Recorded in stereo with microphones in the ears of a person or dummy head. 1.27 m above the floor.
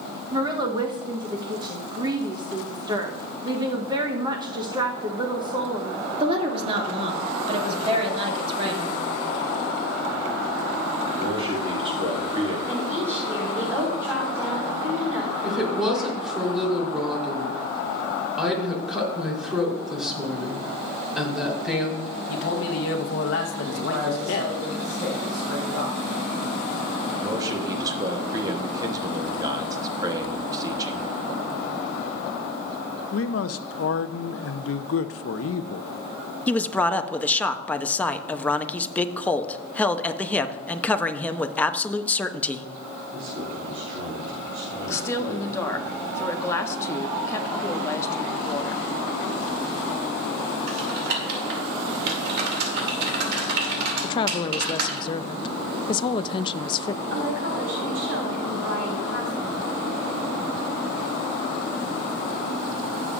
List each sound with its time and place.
0.3 s a woman speaking: 25° right (ahead or behind), 1.0 m
6.2 s a woman speaking: 35° right (ahead or behind), 2 m
11.2 s a man speaking: 30° right (ahead or behind), 1.8 m
12.7 s a woman speaking: 10° right (ahead or behind), 4.5 m
15.4 s a woman speaking: 5° right (ahead or behind), 3.5 m
22.3 s a man speaking: 80° left, 0.9 m
23.6 s a man speaking: 5° right (ahead or behind), 4 m
27.2 s a man speaking: 25° right (ahead or behind), 1.0 m
33.1 s a man speaking: 75° left (ahead or behind), 0.6 m
36.5 s a man speaking: 5° left (ahead or behind), 0.6 m
43.1 s a man speaking: 60° right (ahead or behind), 3.5 m
44.9 s a woman speaking: 15° left (ahead or behind), 1.2 m
50.7 s typing on a keyboard: 60° right (ahead or behind), 2 m
54.0 s a woman speaking: 25° left (ahead or behind), 0.5 m
57.1 s a woman speaking: 75° right (ahead or behind), 4.5 m